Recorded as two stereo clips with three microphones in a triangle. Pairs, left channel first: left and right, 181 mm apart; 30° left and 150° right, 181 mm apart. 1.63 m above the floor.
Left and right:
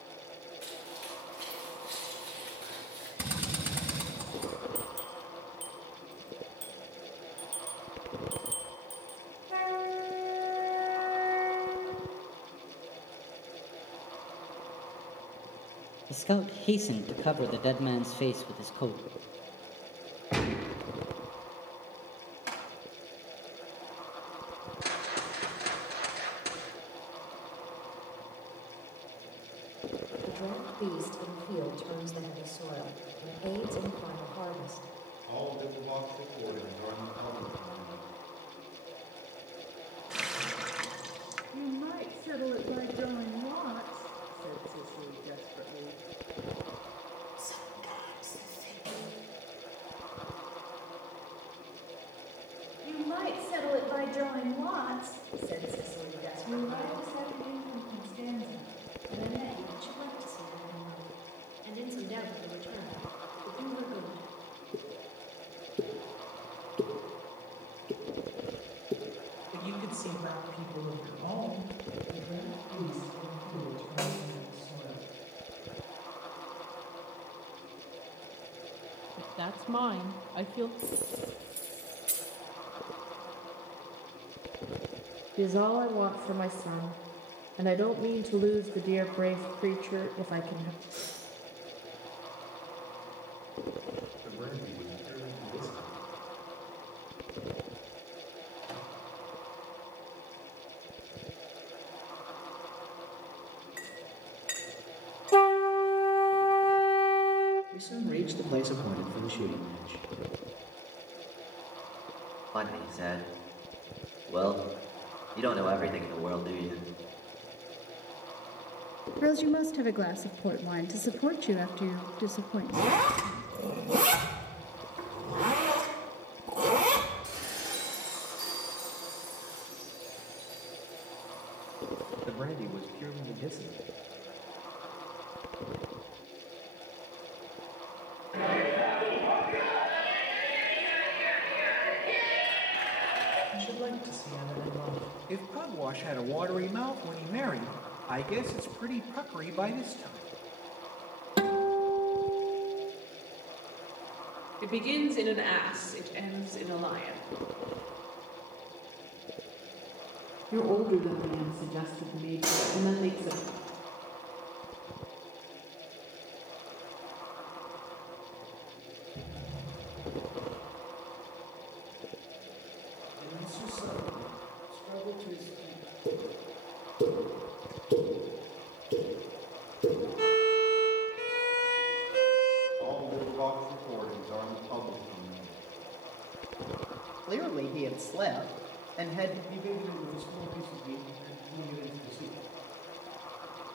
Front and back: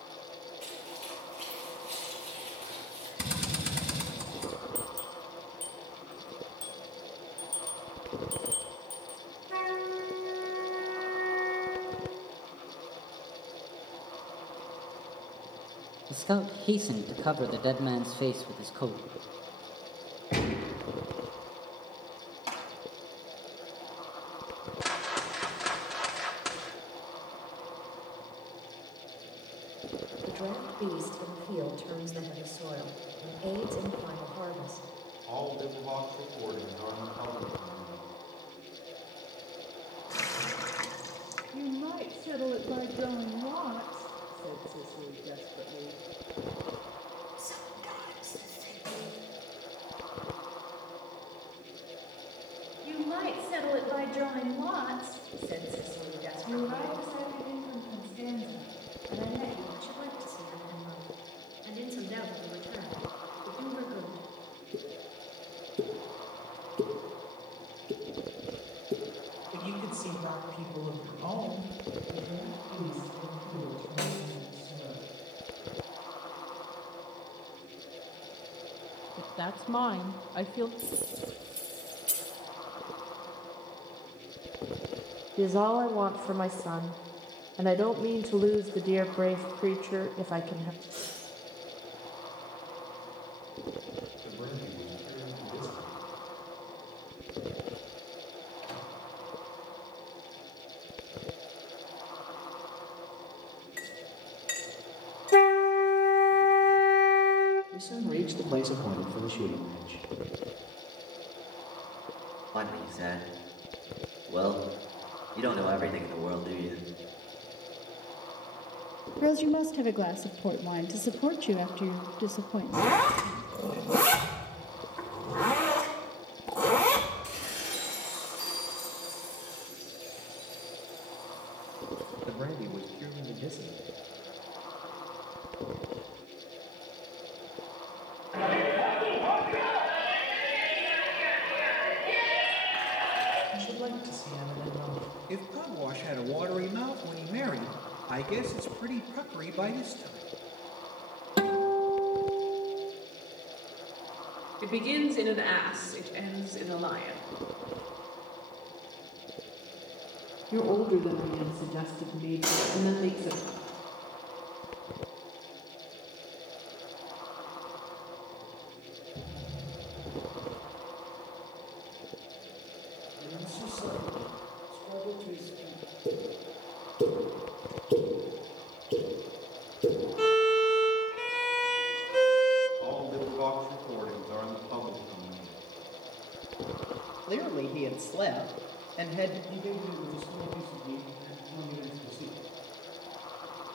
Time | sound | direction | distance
0.6 | footsteps | 105° right | 8 m
3.2 | a drill | 170° right | 4.5 m
4.8 | a bell | straight ahead | 0.9 m
9.5 | a flute | 145° right | 4.5 m
16.1 | a man speaking | 145° left | 0.6 m
20.3 | a gunshot | straight ahead | 6 m
22.5 | crushing | 95° right | 6 m
24.8 | a whoosh | 60° right | 1.8 m
30.3 | a woman speaking | 155° left | 2.5 m
35.3 | a man speaking | 80° right | 5 m
40.1 | a running tap | 10° right | 0.6 m
41.5 | a woman speaking | 95° right | 0.9 m
47.4 | whispering | 155° left | 3 m
48.9 | a snare drum | 40° right | 7 m
52.8 | a woman speaking | 165° right | 5.5 m
56.5 | a woman speaking | 50° right | 7.5 m
59.7 | a woman speaking | 150° right | 4 m
64.7 | a pop | 175° right | 1.6 m
69.5 | a woman speaking | 110° right | 4 m
72.1 | a woman speaking | 175° left | 9 m
74.0 | a snare drum | 15° left | 1.2 m
79.2 | a woman speaking | 35° right | 0.7 m
80.8 | keys jangling | 105° right | 4.5 m
85.4 | a woman speaking | 75° right | 0.7 m
90.8 | a dropped coin | 90° right | 5.5 m
94.2 | a man speaking | 20° right | 7.5 m
98.6 | a microwave | 25° right | 2.5 m
103.8 | a clink | 175° right | 4.5 m
105.3 | a flute | 35° left | 0.6 m
107.7 | a man speaking | 85° right | 2 m
112.5 | a man speaking | 175° right | 3 m
119.2 | a woman speaking | 75° left | 0.5 m
122.7 | a zipper | 45° right | 2.0 m
127.2 | dishes clattering | 20° right | 6.5 m
132.3 | a man speaking | 170° right | 1.2 m
138.3 | a shout | 70° right | 5.5 m
143.5 | a woman speaking | 170° left | 3.5 m
145.3 | a man speaking | 170° right | 1.7 m
151.4 | a guitar | 120° right | 0.8 m
154.6 | a woman speaking | 130° right | 2.5 m
160.5 | a woman speaking | 30° right | 1.8 m
162.4 | a gunshot | 155° right | 3.5 m
169.2 | a thud | 105° right | 1.9 m
173.2 | a man speaking | 100° right | 7 m
176.1 | a pop | 105° right | 4.5 m
180.2 | a violin | 60° right | 1.0 m
182.8 | a man speaking | 155° right | 4.5 m
187.3 | a woman speaking | 20° right | 2 m
189.5 | a man speaking | 90° right | 9.5 m